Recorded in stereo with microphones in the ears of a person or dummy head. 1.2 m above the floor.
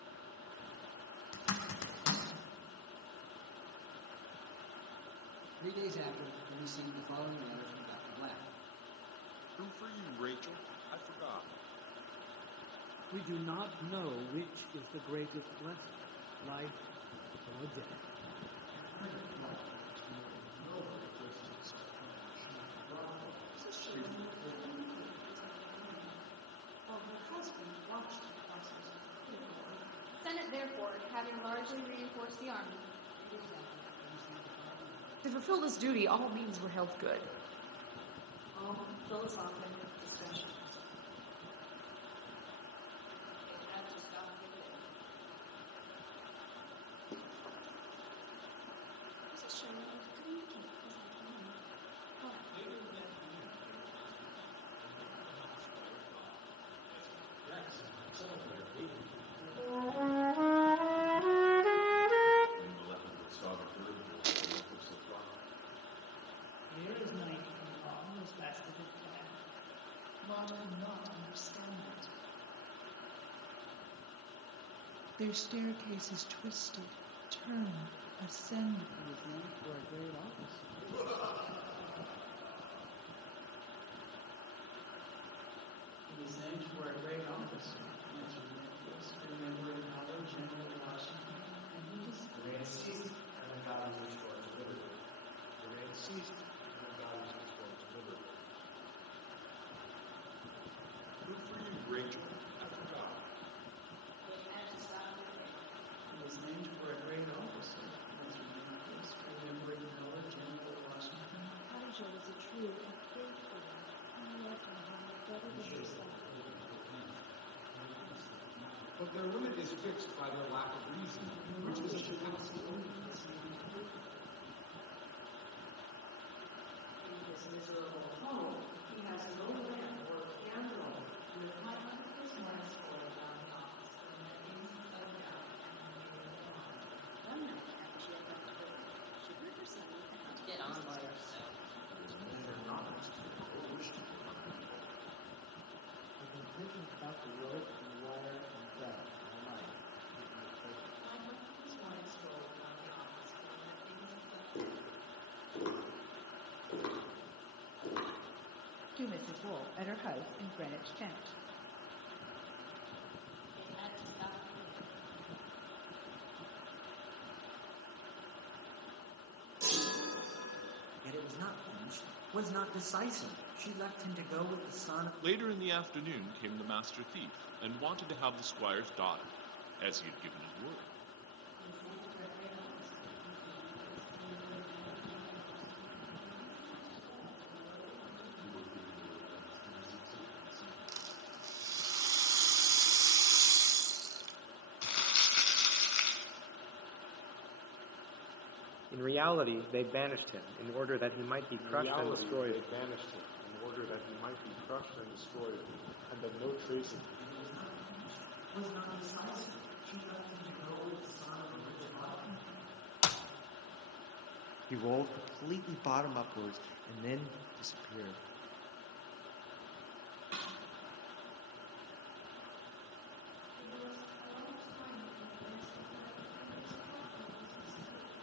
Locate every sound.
1.3 s a zipper: 65° left (ahead or behind), 2 m
5.6 s a man speaking: 65° right (ahead or behind), 1.7 m
9.6 s a man speaking: 85° left, 0.8 m
13.1 s a man speaking: 5° right (ahead or behind), 0.5 m
18.7 s a man speaking: 40° left (ahead or behind), 8 m
23.5 s a woman speaking: 75° right (ahead or behind), 4 m
30.1 s a woman speaking: 10° right (ahead or behind), 2.5 m
33.2 s a man speaking: 85° left, 4.5 m
35.2 s a woman speaking: 55° right (ahead or behind), 0.8 m
38.5 s a woman speaking: 25° left (ahead or behind), 4 m
43.5 s a woman speaking: 45° left (ahead or behind), 3.5 m
47.1 s running footsteps: 25° left (ahead or behind), 3.5 m; by 48.8 s 30° left (ahead or behind), 4.5 m
49.3 s a woman speaking: 55° right (ahead or behind), 0.9 m
52.5 s a man speaking: 65° left (ahead or behind), 5 m
57.5 s a man speaking: 10° right (ahead or behind), 4 m
59.6 s a flute: 5° right (ahead or behind), 0.6 m
62.6 s a man speaking: 45° left (ahead or behind), 2.5 m
64.2 s crushing: 50° right (ahead or behind), 0.5 m
66.7 s a woman speaking: 60° left (ahead or behind), 3 m
70.2 s a woman speaking: 60° left (ahead or behind), 3 m
75.2 s a woman speaking: 50° right (ahead or behind), 0.6 m
79.0 s a woman speaking: 25° left (ahead or behind), 0.7 m
80.8 s laughter: 85° left, 5.5 m
86.1 s a woman speaking: 5° right (ahead or behind), 4.5 m
92.3 s a man speaking: 75° left (ahead or behind), 4.5 m
95.6 s a man speaking: 35° left (ahead or behind), 3.5 m
101.3 s a man speaking: 50° right (ahead or behind), 2.5 m
104.3 s a woman speaking: 45° right (ahead or behind), 3 m
106.1 s a woman speaking: 65° right (ahead or behind), 3 m
111.7 s a woman speaking: 45° left (ahead or behind), 1.3 m
115.5 s a man speaking: 80° left, 4.5 m
119.0 s a man speaking: 70° left (ahead or behind), 3.5 m
121.3 s a woman speaking: 50° right (ahead or behind), 9.5 m
127.0 s a woman speaking: 75° left (ahead or behind), 4.5 m
131.6 s a woman speaking: 55° right (ahead or behind), 9.5 m
137.2 s a woman speaking: 60° right (ahead or behind), 3 m
140.2 s a man speaking: 5° right (ahead or behind), 2.5 m
141.9 s a man speaking: 80° left, 3.5 m
146.2 s a man speaking: 25° left (ahead or behind), 2.5 m
151.0 s a woman speaking: 80° left, 5 m
154.6 s tapping: 60° left (ahead or behind), 4 m
159.0 s a woman speaking: 10° right (ahead or behind), 0.8 m
163.6 s a woman speaking: 75° left (ahead or behind), 9.5 m
169.6 s a chime: 15° right (ahead or behind), 3 m
171.0 s a man speaking: 50° right (ahead or behind), 1.2 m
175.2 s a man speaking: 60° right (ahead or behind), 0.6 m
181.6 s a woman speaking: 60° right (ahead or behind), 5.5 m
188.4 s a man speaking: 10° left (ahead or behind), 3.5 m
190.9 s a rattle: 15° right (ahead or behind), 0.8 m
194.8 s crumpling: 65° left (ahead or behind), 1.8 m
198.9 s a man speaking: 5° right (ahead or behind), 0.7 m
201.6 s a man speaking: 20° left (ahead or behind), 1.1 m
207.2 s a man speaking: 60° left (ahead or behind), 9.5 m
213.0 s a clap: 85° left, 0.7 m
214.7 s a man speaking: 40° left (ahead or behind), 0.7 m
220.3 s a snare drum: 45° right (ahead or behind), 4.5 m
223.6 s a woman speaking: 25° right (ahead or behind), 10 m